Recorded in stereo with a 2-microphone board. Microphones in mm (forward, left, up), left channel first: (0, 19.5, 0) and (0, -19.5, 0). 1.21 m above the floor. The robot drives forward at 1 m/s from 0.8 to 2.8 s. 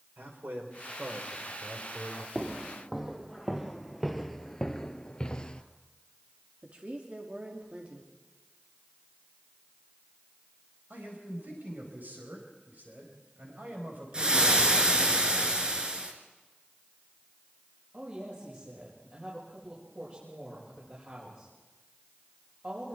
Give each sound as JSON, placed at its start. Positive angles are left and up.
{"t": 0.2, "sound": "a man speaking", "side_deg": -65, "distance_m": 5.0}
{"t": 2.4, "sound": "footsteps", "side_deg": -10, "distance_m": 2.5}
{"t": 6.6, "sound": "a woman speaking", "side_deg": -40, "distance_m": 2.5}
{"t": 10.9, "sound": "a man speaking", "side_deg": -55, "distance_m": 5.0}
{"t": 14.1, "sound": "frying", "side_deg": -25, "distance_m": 3.0}
{"t": 17.9, "sound": "a woman speaking", "side_deg": -40, "distance_m": 6.5}